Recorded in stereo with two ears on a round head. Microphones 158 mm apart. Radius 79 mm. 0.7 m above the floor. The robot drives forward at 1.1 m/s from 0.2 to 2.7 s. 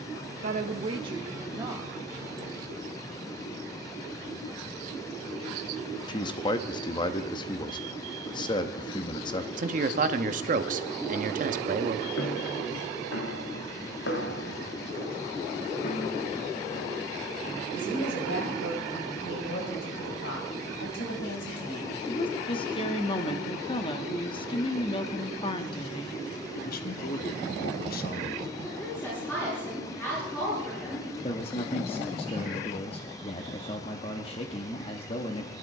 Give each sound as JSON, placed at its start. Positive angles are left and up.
{"t": 0.4, "sound": "a woman speaking", "side_deg": -45, "distance_m": 0.6}
{"t": 6.1, "sound": "a man speaking", "side_deg": 25, "distance_m": 0.8}
{"t": 9.6, "sound": "a man speaking", "side_deg": -45, "distance_m": 0.8}
{"t": 12.2, "sound": "footsteps", "side_deg": 65, "distance_m": 3.0}
{"t": 17.7, "sound": "a woman speaking", "side_deg": 75, "distance_m": 4.5}
{"t": 22.1, "sound": "a woman speaking", "side_deg": 30, "distance_m": 1.1}
{"t": 26.6, "sound": "a man speaking", "side_deg": 55, "distance_m": 1.0}
{"t": 28.6, "sound": "a woman speaking", "side_deg": 15, "distance_m": 9.5}
{"t": 31.2, "sound": "a man speaking", "side_deg": 35, "distance_m": 1.1}